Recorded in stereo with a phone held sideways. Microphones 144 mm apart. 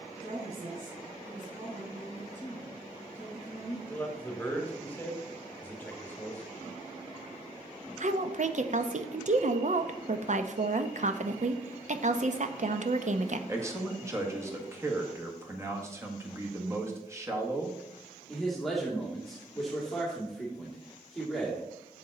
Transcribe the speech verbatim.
The bird, you said? Does he check his hose? I won't break it, Elsie. Indeed I won't, replied Flora confidently, and Elsie sat down to her game again. Excellent judges of character pronounced him to be the most shallow. In his leisure moments, which were far from frequent, he read,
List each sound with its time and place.
0.1 s a woman speaking: 60° right (ahead or behind), 5 m
3.9 s a man speaking: 15° left (ahead or behind), 1.8 m
8.0 s a woman speaking: 60° right (ahead or behind), 0.8 m
13.5 s a man speaking: 20° right (ahead or behind), 1.6 m
18.3 s a man speaking: centre (ahead or behind), 2.0 m